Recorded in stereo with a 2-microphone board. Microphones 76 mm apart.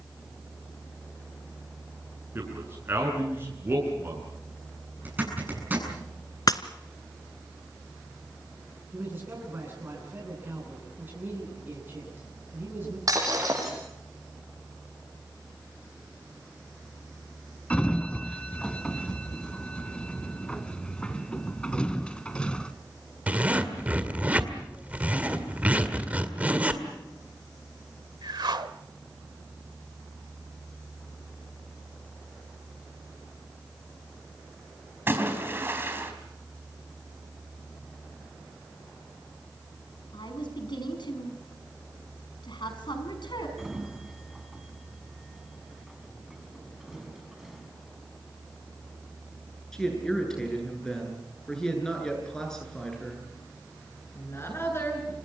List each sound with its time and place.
2.4 s a man speaking: 30° right (ahead or behind), 7 m
5.0 s a zipper: 25° right (ahead or behind), 8 m
6.5 s breaking glass: 55° left (ahead or behind), 1.1 m
8.9 s a man speaking: 25° right (ahead or behind), 8.5 m
13.1 s breaking glass: 50° right (ahead or behind), 7 m
17.7 s a sliding door: 15° left (ahead or behind), 1.4 m
23.3 s a zipper: 20° right (ahead or behind), 1.9 m
28.2 s a whoosh: 75° right (ahead or behind), 1.2 m
35.1 s a splash: 30° right (ahead or behind), 3.5 m
40.1 s a woman speaking: 80° left, 5.5 m
43.6 s a sliding door: 5° right (ahead or behind), 5 m
49.7 s a man speaking: 5° left (ahead or behind), 8.5 m
54.1 s a woman speaking: 35° left (ahead or behind), 10 m